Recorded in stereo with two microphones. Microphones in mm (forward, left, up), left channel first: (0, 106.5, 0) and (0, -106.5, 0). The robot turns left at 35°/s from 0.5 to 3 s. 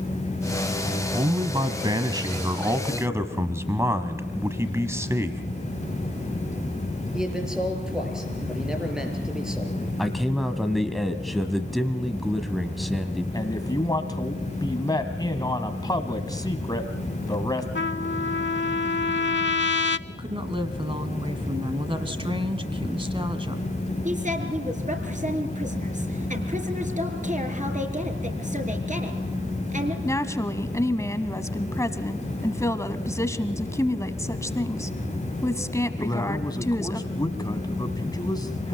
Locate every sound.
1.1 s a man speaking: 20° right (ahead or behind), 1.2 m; by 5.4 s 15° right (ahead or behind), 1.2 m
7.1 s a man speaking: 5° right (ahead or behind), 4.5 m
10.0 s a man speaking: centre (ahead or behind), 1.1 m
13.3 s a man speaking: 20° left (ahead or behind), 1.4 m
17.8 s a trumpet: 60° left (ahead or behind), 0.5 m
20.1 s a woman speaking: 25° right (ahead or behind), 1.6 m
24.1 s a woman speaking: 35° right (ahead or behind), 3.5 m
30.1 s a woman speaking: 15° left (ahead or behind), 1.1 m
36.0 s a man speaking: 20° left (ahead or behind), 1.4 m